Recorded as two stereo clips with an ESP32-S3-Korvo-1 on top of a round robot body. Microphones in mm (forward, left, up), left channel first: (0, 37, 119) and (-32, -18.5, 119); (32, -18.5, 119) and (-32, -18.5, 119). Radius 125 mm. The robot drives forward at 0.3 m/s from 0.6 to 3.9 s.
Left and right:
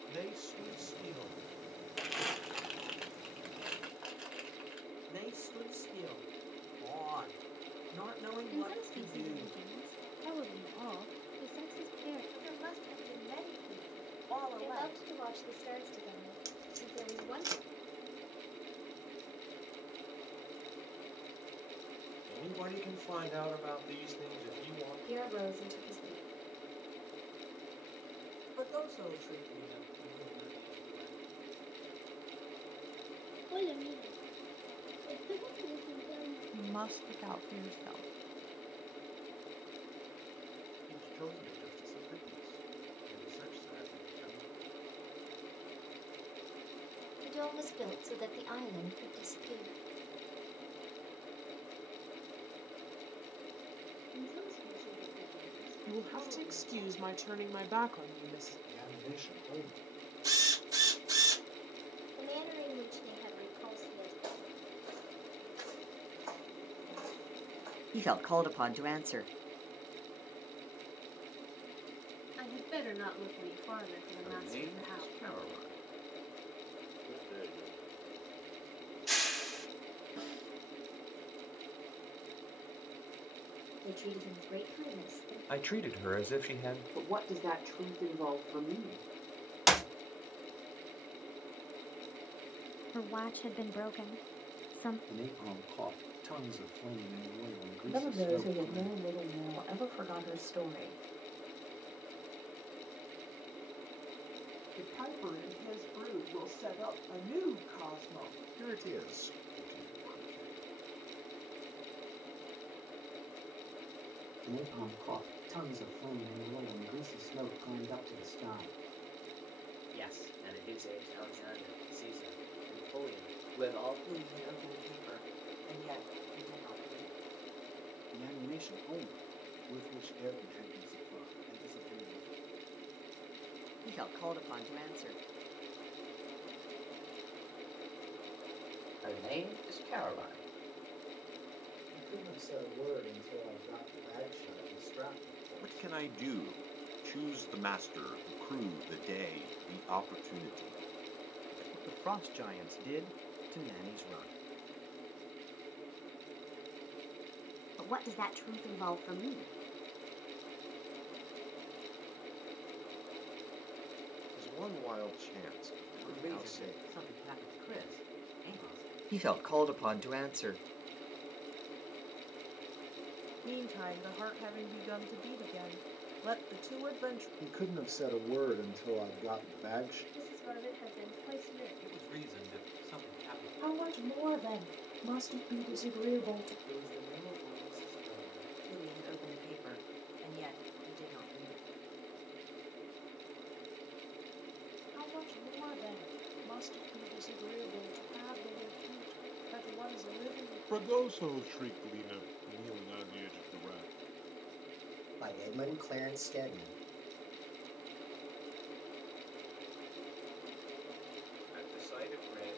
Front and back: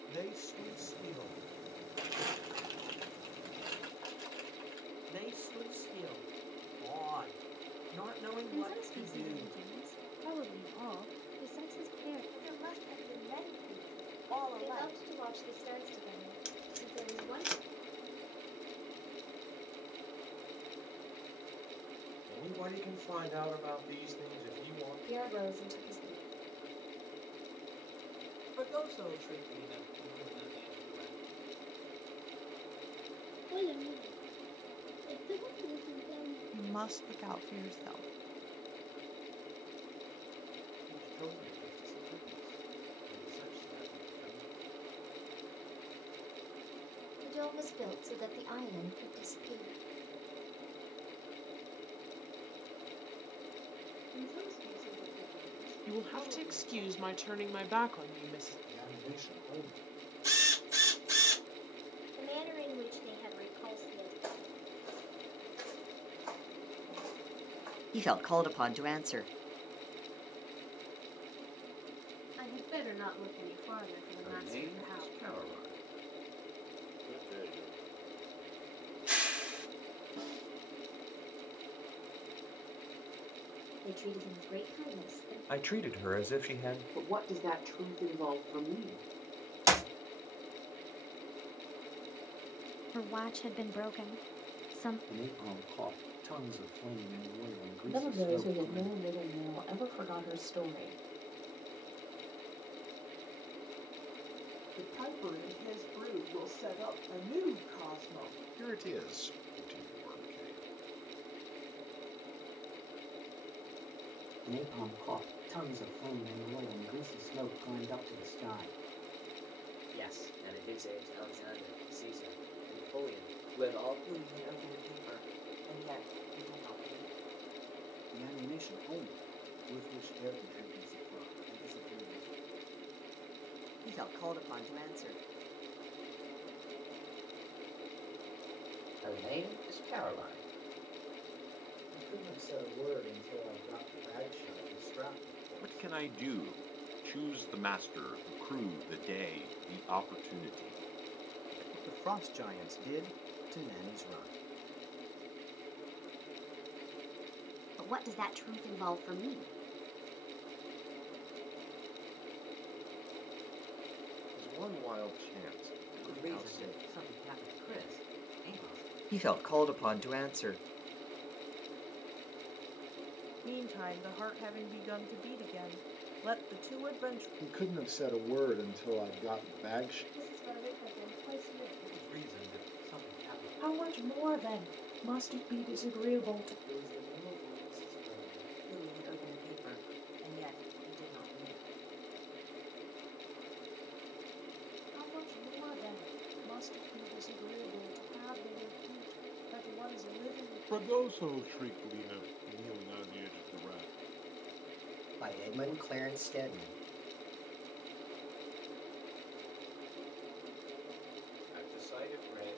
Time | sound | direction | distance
0.1 | a man speaking | 35° right | 1.5 m
2.0 | crumpling | 150° left | 0.7 m
5.1 | a man speaking | 140° right | 1.4 m
8.5 | a woman speaking | 170° right | 1.0 m
12.3 | a woman speaking | 160° left | 4.5 m
14.6 | a woman speaking | 155° left | 3 m
16.4 | tape being pulled | 105° right | 1.2 m
22.3 | a man speaking | 155° left | 3 m
25.0 | a woman speaking | 170° left | 4 m
28.6 | a man speaking | 110° right | 2.0 m
33.5 | a child speaking | 150° left | 4 m
36.5 | a woman speaking | 110° right | 0.5 m
40.9 | a man speaking | 150° left | 3.5 m
47.2 | a woman speaking | 160° left | 2 m
54.1 | a woman speaking | 170° right | 2.5 m
55.9 | a woman speaking | 105° right | 0.8 m
58.7 | a man speaking | 165° left | 2 m
60.2 | a drill | 140° right | 1.6 m
62.2 | a woman speaking | 135° right | 1.7 m
64.2 | footsteps | 125° right | 1.5 m
67.9 | a woman speaking | 110° right | 0.7 m
72.4 | a woman speaking | 150° left | 3 m
74.2 | a man speaking | 125° left | 1.6 m
77.1 | a rattle | 145° left | 1.1 m
80.2 | a snare drum | 170° left | 1.4 m
83.8 | a woman speaking | 155° right | 1.9 m
85.5 | a man speaking | 30° left | 0.9 m
87.0 | a woman speaking | 165° right | 1.9 m
89.7 | a clap | 155° left | 1.3 m
92.9 | a woman speaking | 55° left | 0.5 m
95.1 | a man speaking | 165° right | 1.2 m
97.9 | a woman speaking | 165° right | 1.9 m
104.8 | a woman speaking | straight behind | 1.9 m
108.6 | a man speaking | 100° right | 1.0 m
114.5 | a man speaking | 130° right | 1.7 m
119.9 | a man speaking | straight behind | 2.5 m
124.0 | a woman speaking | 155° left | 4 m
128.1 | a man speaking | 170° right | 1.1 m
133.8 | a woman speaking | 175° left | 0.8 m
139.0 | a man speaking | 160° left | 3 m
141.9 | a man speaking | 125° right | 1.7 m
145.6 | a man speaking | 130° right | 0.7 m
151.7 | a man speaking | 175° right | 0.8 m
157.8 | a woman speaking | 105° left | 1.1 m
164.4 | a man speaking | 140° left | 0.8 m
166.0 | a man speaking | 165° right | 1.8 m
169.1 | a woman speaking | 60° right | 0.7 m
173.4 | a woman speaking | 140° right | 0.7 m
177.4 | a man speaking | 105° right | 1.5 m
180.1 | a woman speaking | 155° left | 4 m
181.8 | a man speaking | 150° left | 2.5 m
183.6 | a woman speaking | 120° right | 1.6 m
186.7 | a man speaking | 165° left | 3.5 m
188.7 | a woman speaking | 160° left | 1.5 m
194.9 | a woman speaking | 160° left | 1.5 m
200.7 | a man speaking | 175° right | 0.5 m
205.2 | a man speaking | 120° right | 2.0 m
211.5 | a man speaking | 165° left | 3 m